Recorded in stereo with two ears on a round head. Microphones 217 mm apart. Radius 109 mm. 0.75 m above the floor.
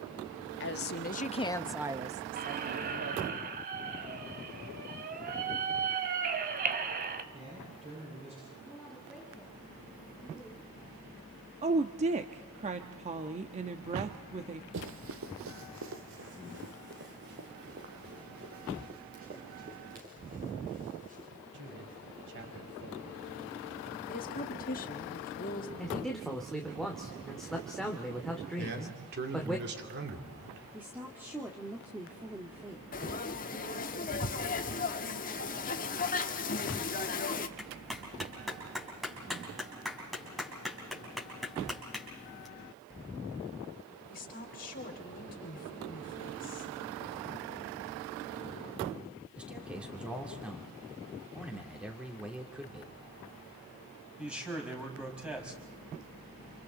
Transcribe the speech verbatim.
As soon as you can, Silas. Oh, Dick, cried Polly in a breath with a... His competition was... And he did fall asleep at once, and slept soundly without a dream. And turned but with Mister Underwood. He stopped short and looked me full in the face. Ornamented every way it could be. He's sure they were grotesque.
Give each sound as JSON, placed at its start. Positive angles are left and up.
{"t": 0.6, "sound": "a woman speaking", "side_deg": 50, "distance_m": 1.4}
{"t": 2.4, "sound": "a squeak", "side_deg": -40, "distance_m": 1.5}
{"t": 7.3, "sound": "a man speaking", "side_deg": -30, "distance_m": 10.0}
{"t": 8.6, "sound": "a woman speaking", "side_deg": 0, "distance_m": 9.5}
{"t": 11.6, "sound": "a woman speaking", "side_deg": -30, "distance_m": 0.9}
{"t": 14.7, "sound": "running footsteps", "side_deg": -50, "distance_m": 1.3}
{"t": 21.5, "sound": "a man speaking", "side_deg": -55, "distance_m": 5.5}
{"t": 24.1, "sound": "a woman speaking", "side_deg": 35, "distance_m": 1.9}
{"t": 25.8, "sound": "a man speaking", "side_deg": 0, "distance_m": 2.0}
{"t": 28.6, "sound": "a man speaking", "side_deg": -45, "distance_m": 2.5}
{"t": 30.7, "sound": "a woman speaking", "side_deg": -10, "distance_m": 1.8}
{"t": 32.9, "sound": "frying", "side_deg": 35, "distance_m": 1.3}
{"t": 37.6, "sound": "a clap", "side_deg": 0, "distance_m": 5.0}
{"t": 44.1, "sound": "a woman speaking", "side_deg": 40, "distance_m": 4.5}
{"t": 49.4, "sound": "a man speaking", "side_deg": -5, "distance_m": 2.5}
{"t": 54.2, "sound": "a man speaking", "side_deg": -5, "distance_m": 5.0}